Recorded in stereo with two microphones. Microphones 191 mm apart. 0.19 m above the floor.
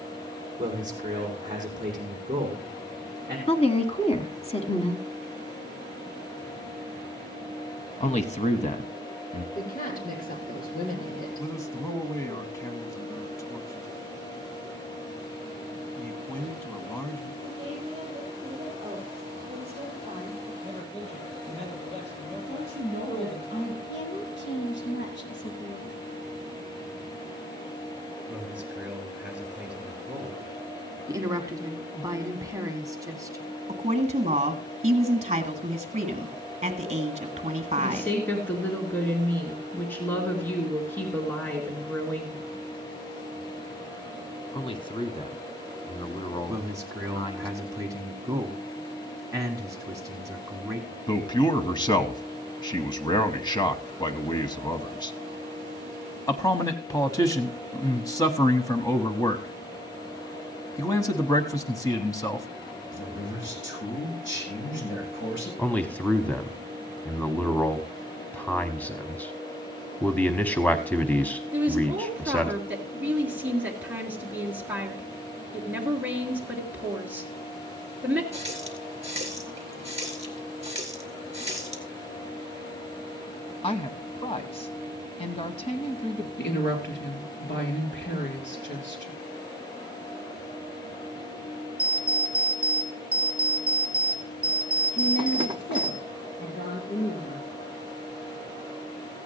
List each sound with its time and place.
0.6 s a man speaking: 20° right (ahead or behind), 6 m
3.5 s a woman speaking: 30° left (ahead or behind), 1.3 m
8.0 s a man speaking: 35° left (ahead or behind), 1.1 m
9.6 s a woman speaking: 50° left (ahead or behind), 5.5 m
11.4 s a man speaking: 15° left (ahead or behind), 1.4 m
16.0 s a man speaking: 10° left (ahead or behind), 1.5 m
17.4 s a woman speaking: 25° right (ahead or behind), 5 m
20.6 s a man speaking: 35° left (ahead or behind), 6.5 m
22.5 s a woman speaking: 60° left (ahead or behind), 8.5 m
23.9 s a woman speaking: 70° left (ahead or behind), 4 m
28.3 s a man speaking: 10° right (ahead or behind), 4.5 m
31.1 s a woman speaking: 20° right (ahead or behind), 1.2 m
33.7 s a woman speaking: 35° right (ahead or behind), 2.0 m
37.8 s a woman speaking: 10° left (ahead or behind), 3 m
44.5 s a man speaking: 25° left (ahead or behind), 1.2 m
46.5 s a man speaking: 20° right (ahead or behind), 1.3 m
51.1 s a man speaking: 25° left (ahead or behind), 1.1 m
56.3 s a man speaking: 15° left (ahead or behind), 1.0 m
62.9 s a man speaking: 80° left, 8.5 m
65.6 s a man speaking: 10° left (ahead or behind), 1.0 m
71.5 s a woman speaking: 10° right (ahead or behind), 3.5 m
78.3 s a running tap: 35° right (ahead or behind), 2.5 m
83.6 s a woman speaking: 30° left (ahead or behind), 1.2 m
86.4 s a woman speaking: 70° left (ahead or behind), 4 m
91.8 s an alarm clock: 30° right (ahead or behind), 1.3 m
94.9 s a woman speaking: 70° left (ahead or behind), 3.5 m